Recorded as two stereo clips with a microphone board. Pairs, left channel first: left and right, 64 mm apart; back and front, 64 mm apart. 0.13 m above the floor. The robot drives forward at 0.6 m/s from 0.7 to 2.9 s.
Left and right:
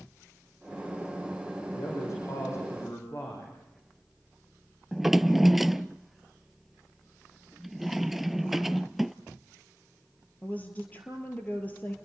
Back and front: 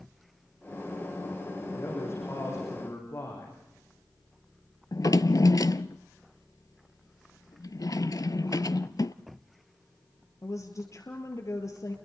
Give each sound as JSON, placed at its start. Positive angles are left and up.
{"t": 1.7, "sound": "a man speaking", "azimuth_deg": 130, "distance_m": 8.5}
{"t": 4.9, "sound": "a drawer", "azimuth_deg": -175, "distance_m": 0.5}
{"t": 10.4, "sound": "a woman speaking", "azimuth_deg": 150, "distance_m": 2.5}